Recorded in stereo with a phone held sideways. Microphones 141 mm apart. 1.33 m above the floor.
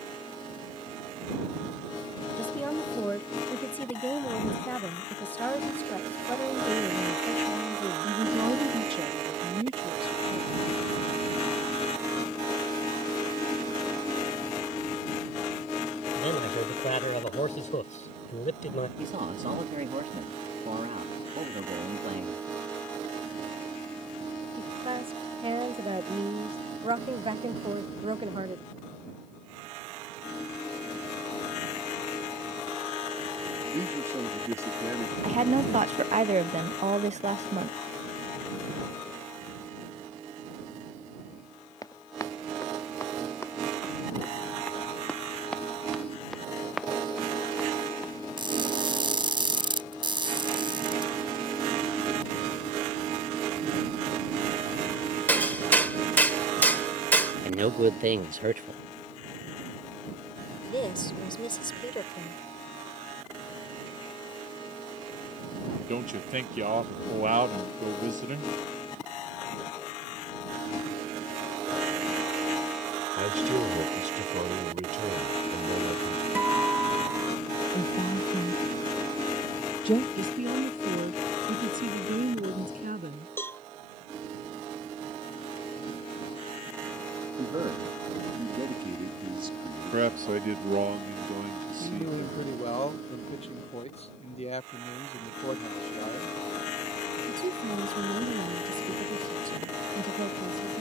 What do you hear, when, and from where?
2.4 s a woman speaking: 10° left (ahead or behind)
8.0 s a woman speaking: 40° right (ahead or behind)
16.2 s a man speaking: 60° left (ahead or behind)
19.0 s a man speaking: 60° right (ahead or behind)
24.6 s a woman speaking: 40° right (ahead or behind)
33.7 s a man speaking: 20° right (ahead or behind)
35.2 s a woman speaking: 55° right (ahead or behind)
41.8 s running footsteps: 25° left (ahead or behind); by 48.1 s 10° right (ahead or behind)
48.4 s crushing: 35° right (ahead or behind)
55.3 s hammering: 10° left (ahead or behind)
57.5 s a man speaking: 75° right (ahead or behind)
60.6 s a woman speaking: 35° left (ahead or behind)
65.9 s a man speaking: 65° right (ahead or behind)
73.2 s a man speaking: 65° right (ahead or behind)
76.3 s a guitar: 15° right (ahead or behind)
77.7 s a woman speaking: 35° left (ahead or behind)
80.2 s a woman speaking: 75° right (ahead or behind)
83.4 s a cowbell: 15° left (ahead or behind)
87.4 s a man speaking: 35° right (ahead or behind)
89.9 s a man speaking: 70° right (ahead or behind)
91.8 s a man speaking: 50° left (ahead or behind)
97.3 s a woman speaking: 70° right (ahead or behind)